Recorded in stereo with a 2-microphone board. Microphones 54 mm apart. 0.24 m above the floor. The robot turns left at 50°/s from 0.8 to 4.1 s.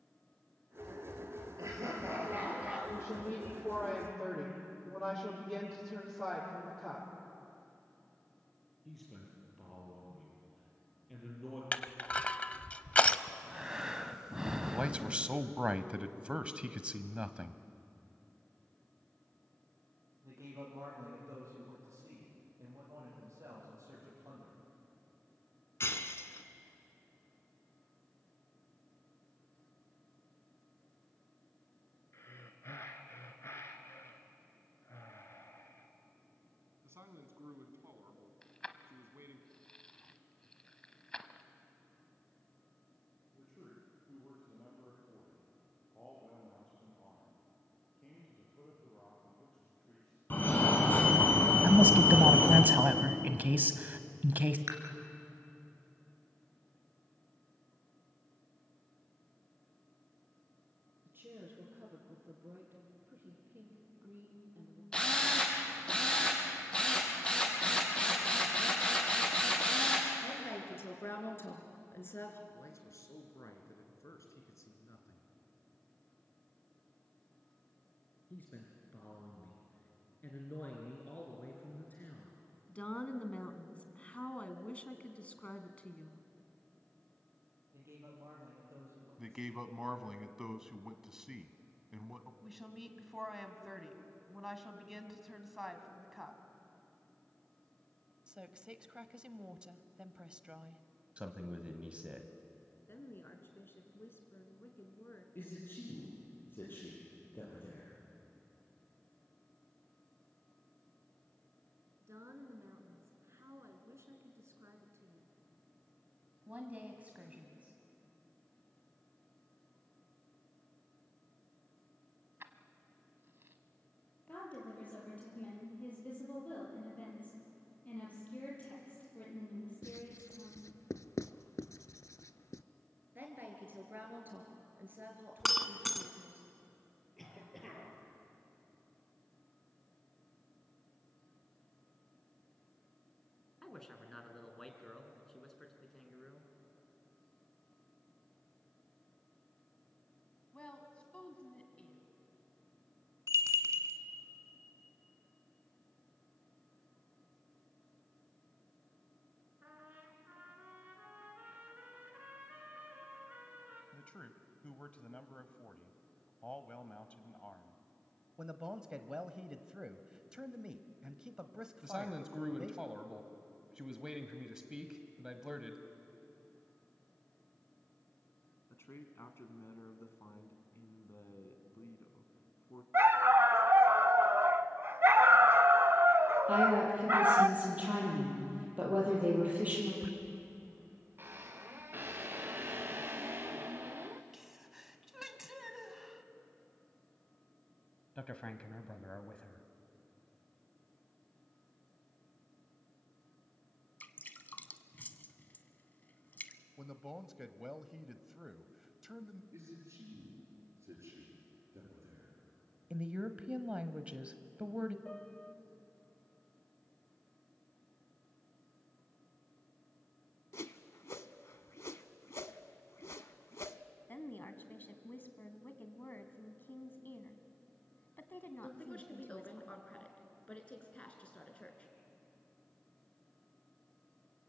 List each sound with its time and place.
1.6 s laughter: 100° right, 6 m; by 2.8 s 160° right, 6 m
2.9 s a woman speaking: 60° left, 6.5 m; by 7.1 s straight ahead, 6.5 m
8.8 s a man speaking: 5° left (ahead or behind), 5.5 m
11.7 s crushing: 25° left (ahead or behind), 0.7 m
13.3 s breathing: 10° right (ahead or behind), 1.4 m
14.7 s a man speaking: 20° right (ahead or behind), 1.0 m
20.2 s a man speaking: 60° right (ahead or behind), 10 m
25.8 s breaking glass: 55° left (ahead or behind), 1.2 m
32.1 s breathing: 55° left (ahead or behind), 1.9 m
36.8 s a man speaking: 55° right (ahead or behind), 2.5 m
38.4 s keys jangling: 15° left (ahead or behind), 1.1 m
43.3 s a man speaking: 15° left (ahead or behind), 5 m
50.3 s a fire alarm: 35° left (ahead or behind), 3.5 m
51.6 s a woman speaking: 35° right (ahead or behind), 1.3 m
54.7 s dishes clattering: 65° right (ahead or behind), 2.5 m
61.0 s a woman speaking: 40° right (ahead or behind), 5 m
64.9 s a drill: 15° left (ahead or behind), 5 m
70.2 s a woman speaking: 45° left (ahead or behind), 3.5 m
72.5 s a man speaking: 70° left (ahead or behind), 3.5 m
78.3 s a man speaking: 35° left (ahead or behind), 3 m
82.7 s a woman speaking: 25° left (ahead or behind), 1.9 m
87.7 s a man speaking: 55° right (ahead or behind), 7 m
89.2 s a man speaking: 10° right (ahead or behind), 1.4 m
92.4 s a woman speaking: 5° right (ahead or behind), 2 m
98.3 s a woman speaking: 20° right (ahead or behind), 1.0 m
101.2 s a man speaking: 20° right (ahead or behind), 1.4 m
102.9 s a woman speaking: 45° left (ahead or behind), 3 m
105.3 s a man speaking: 40° left (ahead or behind), 5.5 m
112.0 s a woman speaking: 60° right (ahead or behind), 3 m
116.5 s a woman speaking: 30° right (ahead or behind), 1.9 m
122.4 s keys jangling: 50° right (ahead or behind), 1.2 m
124.3 s a woman speaking: 30° left (ahead or behind), 8 m
129.8 s writing: 75° left (ahead or behind), 0.7 m
133.2 s a woman speaking: 40° right (ahead or behind), 4.5 m
135.4 s breaking glass: centre (ahead or behind), 1.2 m
137.2 s a cough: 5° left (ahead or behind), 6 m
143.6 s a man speaking: 5° left (ahead or behind), 3.5 m
150.5 s a woman speaking: 25° left (ahead or behind), 1.9 m
153.3 s a bell: 60° right (ahead or behind), 0.9 m
159.6 s a trumpet: 30° right (ahead or behind), 3 m
163.9 s a man speaking: 25° left (ahead or behind), 1.0 m
168.4 s a man speaking: 15° right (ahead or behind), 1.0 m
171.8 s a man speaking: 10° right (ahead or behind), 1.4 m
178.7 s a man speaking: 50° left (ahead or behind), 2 m
182.9 s a dog barking: 45° right (ahead or behind), 0.6 m
186.5 s a woman speaking: 25° right (ahead or behind), 7.5 m
190.0 s a squeak: 40° right (ahead or behind), 1.8 m
194.3 s a sneeze: 5° right (ahead or behind), 1.7 m
198.2 s a man speaking: 20° left (ahead or behind), 1.1 m
204.0 s dripping: 35° left (ahead or behind), 0.8 m
206.8 s a man speaking: 5° right (ahead or behind), 0.9 m
209.5 s a man speaking: 60° right (ahead or behind), 5.5 m
212.9 s a woman speaking: 25° right (ahead or behind), 1.0 m
215.1 s a piano: 20° left (ahead or behind), 0.7 m
220.5 s a whoosh: 60° left (ahead or behind), 0.8 m
224.1 s a woman speaking: 35° left (ahead or behind), 1.8 m
228.6 s a woman speaking: 20° left (ahead or behind), 3.5 m